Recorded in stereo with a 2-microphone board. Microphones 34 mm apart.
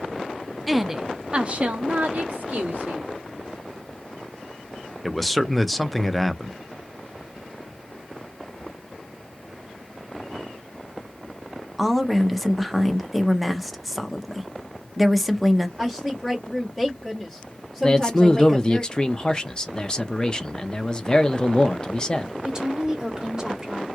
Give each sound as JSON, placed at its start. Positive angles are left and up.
{"t": 0.7, "sound": "a woman speaking", "side_deg": 0, "distance_m": 0.6}
{"t": 5.0, "sound": "a man speaking", "side_deg": 5, "distance_m": 0.5}
{"t": 11.8, "sound": "a woman speaking", "side_deg": 0, "distance_m": 0.8}
{"t": 15.8, "sound": "a woman speaking", "side_deg": 0, "distance_m": 1.2}
{"t": 17.8, "sound": "a man speaking", "side_deg": 25, "distance_m": 0.6}
{"t": 22.4, "sound": "a woman speaking", "side_deg": -25, "distance_m": 1.8}